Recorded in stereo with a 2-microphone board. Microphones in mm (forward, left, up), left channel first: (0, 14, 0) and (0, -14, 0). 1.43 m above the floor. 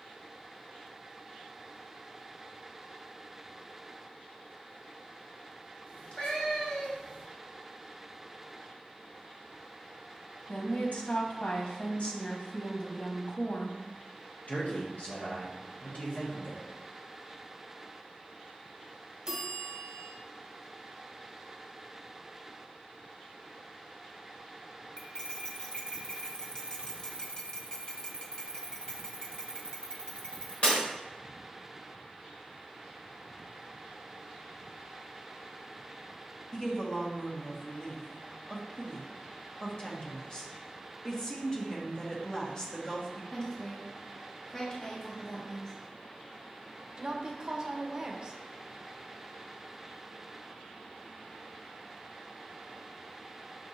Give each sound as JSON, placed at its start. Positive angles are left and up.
{"t": 5.9, "sound": "a cat meowing", "side_deg": 55, "distance_m": 1.7}
{"t": 10.5, "sound": "a woman speaking", "side_deg": 55, "distance_m": 1.0}
{"t": 14.5, "sound": "a man speaking", "side_deg": 70, "distance_m": 1.7}
{"t": 19.3, "sound": "a bell", "side_deg": -25, "distance_m": 1.0}
{"t": 25.0, "sound": "cutlery clinking", "side_deg": 30, "distance_m": 0.5}
{"t": 30.6, "sound": "breaking glass", "side_deg": 50, "distance_m": 1.8}
{"t": 36.5, "sound": "a woman speaking", "side_deg": 25, "distance_m": 1.1}
{"t": 43.3, "sound": "a woman speaking", "side_deg": 25, "distance_m": 1.2}
{"t": 47.0, "sound": "a woman speaking", "side_deg": -35, "distance_m": 0.7}